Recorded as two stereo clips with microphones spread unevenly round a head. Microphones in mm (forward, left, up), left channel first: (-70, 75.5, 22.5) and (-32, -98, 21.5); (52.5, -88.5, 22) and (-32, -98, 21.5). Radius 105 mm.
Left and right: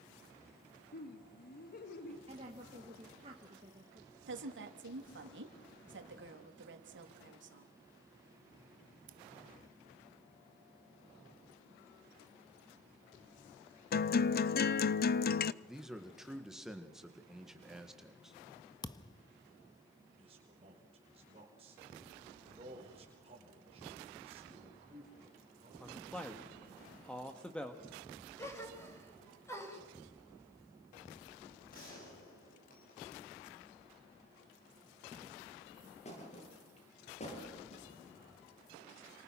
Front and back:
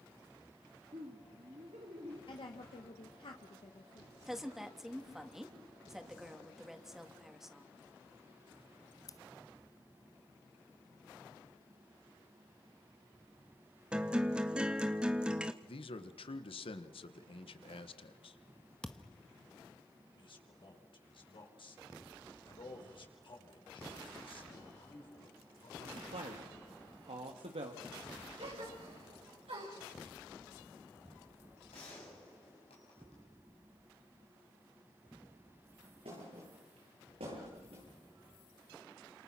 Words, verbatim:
Doesn't that seem funny? Said the girl with the red silk parasol. These are the true descendants of the ancient Aztecs. This want is not safe. Yours published. Play Arthur Belton.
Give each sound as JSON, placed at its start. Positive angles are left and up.
{"t": 0.9, "sound": "laughter", "azimuth_deg": 135, "distance_m": 1.7}
{"t": 2.3, "sound": "a woman speaking", "azimuth_deg": -15, "distance_m": 1.7}
{"t": 4.3, "sound": "a woman speaking", "azimuth_deg": -90, "distance_m": 3.0}
{"t": 9.1, "sound": "scissors", "azimuth_deg": -35, "distance_m": 0.7}
{"t": 13.9, "sound": "a guitar", "azimuth_deg": 110, "distance_m": 0.6}
{"t": 15.6, "sound": "a man speaking", "azimuth_deg": 10, "distance_m": 1.6}
{"t": 18.8, "sound": "a thud", "azimuth_deg": 75, "distance_m": 0.7}
{"t": 20.1, "sound": "a man speaking", "azimuth_deg": -15, "distance_m": 5.5}
{"t": 25.8, "sound": "a man speaking", "azimuth_deg": -175, "distance_m": 1.7}
{"t": 28.4, "sound": "a gasp", "azimuth_deg": 175, "distance_m": 6.0}
{"t": 31.7, "sound": "a gunshot", "azimuth_deg": 50, "distance_m": 6.5}
{"t": 36.0, "sound": "a thud", "azimuth_deg": 155, "distance_m": 7.5}